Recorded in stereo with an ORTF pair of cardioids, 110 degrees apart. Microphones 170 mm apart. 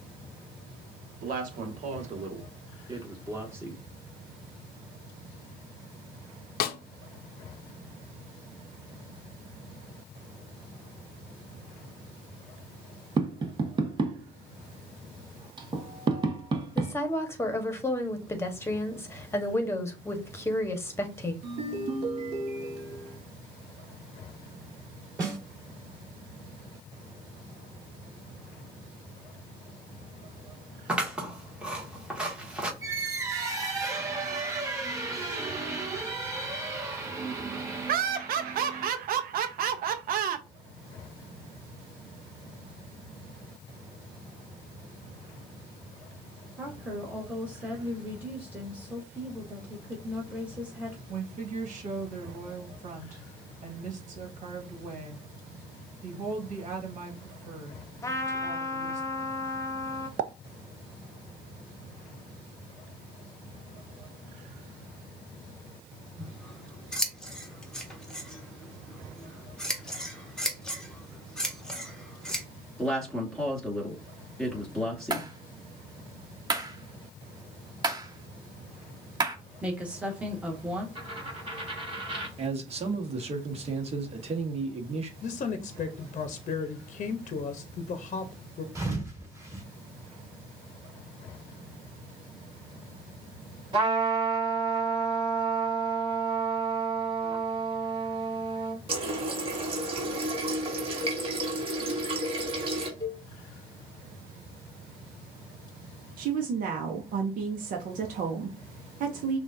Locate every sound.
1.2 s a woman speaking: 60° right, 1.8 m; by 3.8 s 10° right, 2 m
6.6 s a snare drum: 65° left, 0.6 m
13.2 s tapping: 30° right, 1.1 m
16.8 s a woman speaking: 15° left, 1.3 m
21.4 s a ringtone: 50° right, 2.5 m
25.2 s a snare drum: 20° right, 4 m
30.9 s scissors: 5° right, 1.4 m
32.8 s a squeak: 20° right, 1.2 m
37.9 s laughter: 60° right, 0.7 m
46.6 s a woman speaking: 10° right, 1.7 m
51.1 s a woman speaking: 50° right, 2.0 m
58.0 s a trumpet: 20° left, 0.8 m
60.2 s a pop: 55° right, 0.7 m
66.2 s scissors: 5° left, 1.1 m
72.8 s a woman speaking: 5° left, 2.5 m
75.1 s a clap: 25° right, 2.5 m
79.6 s a woman speaking: 5° right, 1.5 m
81.0 s a dropped coin: 35° right, 3.5 m
82.4 s a man speaking: 40° right, 1.4 m
85.2 s a woman speaking: 45° left, 0.8 m
88.8 s a thud: 20° right, 3 m
93.7 s a trumpet: 30° right, 3.5 m
98.9 s a running tap: 35° right, 1.8 m
103.0 s a cowbell: 20° left, 1.1 m
106.2 s a woman speaking: 55° right, 0.9 m